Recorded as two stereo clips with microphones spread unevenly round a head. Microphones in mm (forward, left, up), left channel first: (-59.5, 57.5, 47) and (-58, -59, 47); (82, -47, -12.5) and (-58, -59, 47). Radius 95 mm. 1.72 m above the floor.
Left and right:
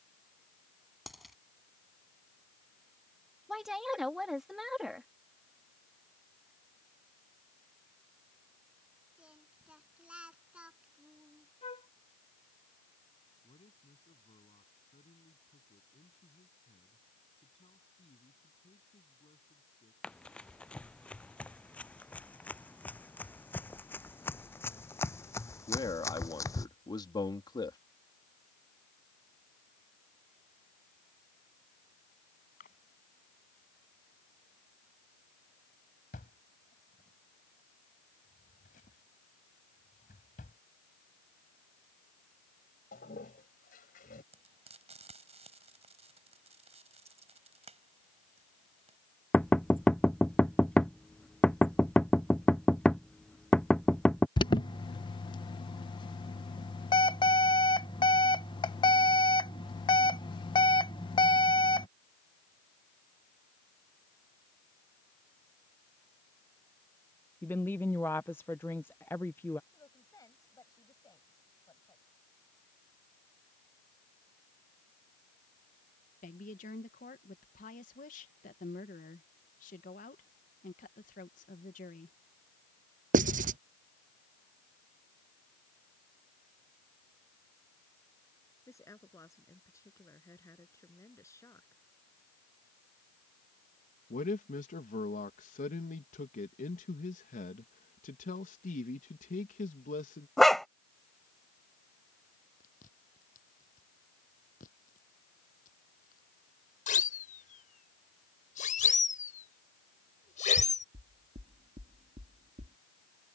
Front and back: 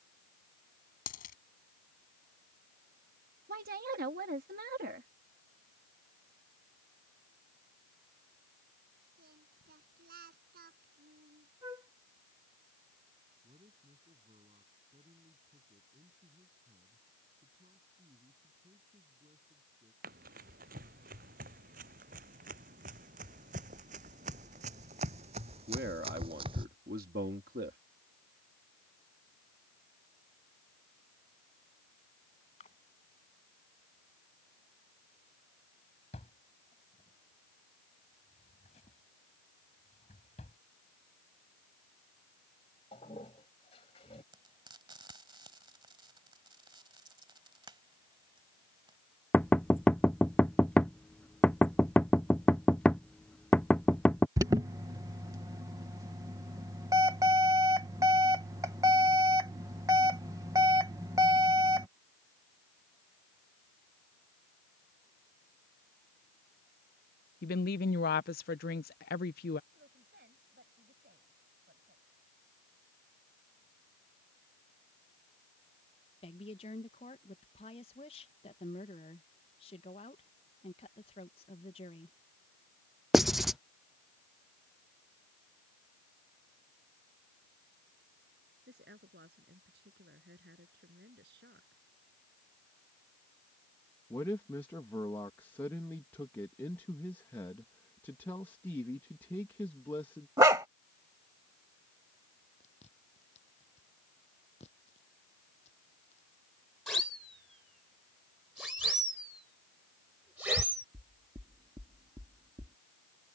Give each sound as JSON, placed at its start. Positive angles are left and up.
{"t": 1.1, "sound": "a dropped coin", "azimuth_deg": 0}
{"t": 3.5, "sound": "a woman speaking", "azimuth_deg": -175}
{"t": 9.2, "sound": "singing", "azimuth_deg": -170}
{"t": 11.6, "sound": "a flute", "azimuth_deg": 125}
{"t": 13.4, "sound": "a man speaking", "azimuth_deg": 125}
{"t": 20.0, "sound": "running footsteps", "azimuth_deg": 170}
{"t": 25.7, "sound": "a man speaking", "azimuth_deg": 145}
{"t": 32.6, "sound": "a splash", "azimuth_deg": 65}
{"t": 36.1, "sound": "a drawer", "azimuth_deg": 75}
{"t": 42.9, "sound": "a toilet flushing", "azimuth_deg": 75}
{"t": 44.3, "sound": "frying", "azimuth_deg": -120}
{"t": 49.3, "sound": "knocking", "azimuth_deg": 160}
{"t": 54.4, "sound": "an alarm", "azimuth_deg": 130}
{"t": 67.4, "sound": "a woman speaking", "azimuth_deg": 20}
{"t": 69.7, "sound": "a woman speaking", "azimuth_deg": 150}
{"t": 76.2, "sound": "a woman speaking", "azimuth_deg": 65}
{"t": 83.1, "sound": "writing", "azimuth_deg": -85}
{"t": 88.7, "sound": "a woman speaking", "azimuth_deg": 155}
{"t": 94.1, "sound": "a man speaking", "azimuth_deg": 85}
{"t": 100.4, "sound": "a dog barking", "azimuth_deg": 175}
{"t": 102.6, "sound": "chewing", "azimuth_deg": 65}
{"t": 106.9, "sound": "a siren", "azimuth_deg": 95}
{"t": 110.9, "sound": "knocking", "azimuth_deg": -120}